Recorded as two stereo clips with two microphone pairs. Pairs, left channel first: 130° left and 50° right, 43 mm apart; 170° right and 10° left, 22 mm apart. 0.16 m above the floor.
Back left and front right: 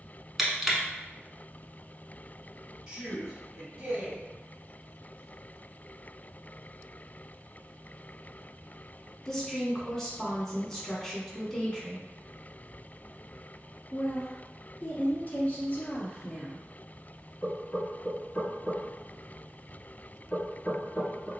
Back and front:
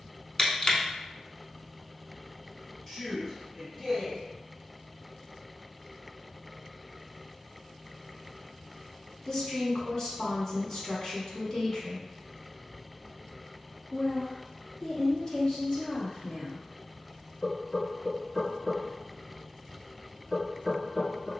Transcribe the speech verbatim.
Choose the game. This dream corresponds in its structure to a daydream. Well, the invitations are off now.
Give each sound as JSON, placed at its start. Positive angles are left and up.
{"t": 0.4, "sound": "crushing", "azimuth_deg": -140, "distance_m": 0.8}
{"t": 2.9, "sound": "a man speaking", "azimuth_deg": -95, "distance_m": 1.4}
{"t": 9.2, "sound": "a woman speaking", "azimuth_deg": -170, "distance_m": 1.1}
{"t": 13.9, "sound": "a woman speaking", "azimuth_deg": 160, "distance_m": 1.4}
{"t": 17.4, "sound": "knocking", "azimuth_deg": 115, "distance_m": 1.7}